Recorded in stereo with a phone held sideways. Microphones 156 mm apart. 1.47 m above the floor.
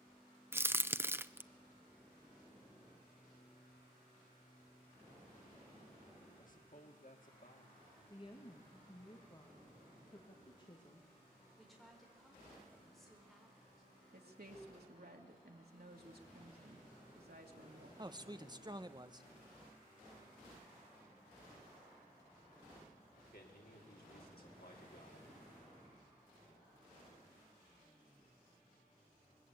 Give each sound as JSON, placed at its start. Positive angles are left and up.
{"t": 0.5, "sound": "a crack", "side_deg": -15, "distance_m": 0.5}
{"t": 6.4, "sound": "a man speaking", "side_deg": 60, "distance_m": 2.0}
{"t": 8.1, "sound": "a woman speaking", "side_deg": 30, "distance_m": 2.0}
{"t": 11.6, "sound": "a woman speaking", "side_deg": 0, "distance_m": 5.5}
{"t": 14.1, "sound": "a woman speaking", "side_deg": -85, "distance_m": 2.5}
{"t": 18.0, "sound": "a man speaking", "side_deg": -25, "distance_m": 1.0}
{"t": 23.2, "sound": "a man speaking", "side_deg": 80, "distance_m": 4.0}